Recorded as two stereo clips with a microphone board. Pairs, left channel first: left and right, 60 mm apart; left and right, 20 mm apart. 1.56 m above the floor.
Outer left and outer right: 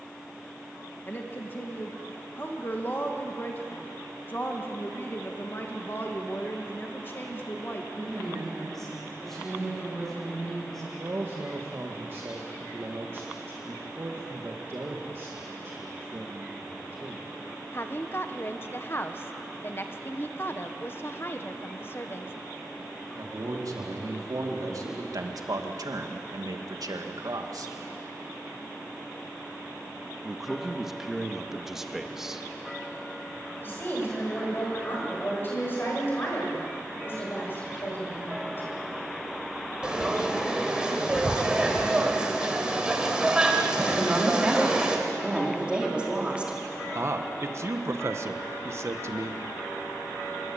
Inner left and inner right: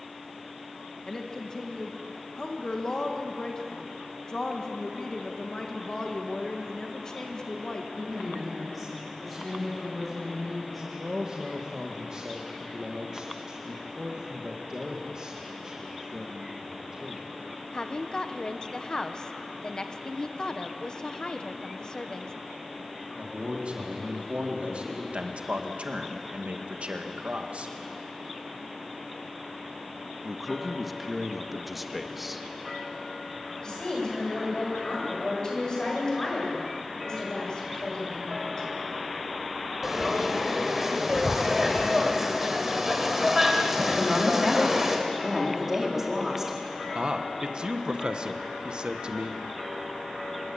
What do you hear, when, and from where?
1.1 s a woman speaking: 35° left (ahead or behind), 1.8 m
8.0 s a woman speaking: 5° left (ahead or behind), 8.5 m
10.9 s a man speaking: 40° right (ahead or behind), 1.9 m
17.7 s a woman speaking: 35° left (ahead or behind), 1.3 m
23.2 s a man speaking: 70° right (ahead or behind), 4 m
25.1 s a man speaking: 85° right, 2 m
30.2 s a man speaking: 5° right (ahead or behind), 1.7 m
33.6 s a woman speaking: 35° left (ahead or behind), 7.5 m
39.8 s frying: 15° right (ahead or behind), 3 m
44.0 s a woman speaking: 15° right (ahead or behind), 4.5 m
47.0 s a man speaking: 45° right (ahead or behind), 1.3 m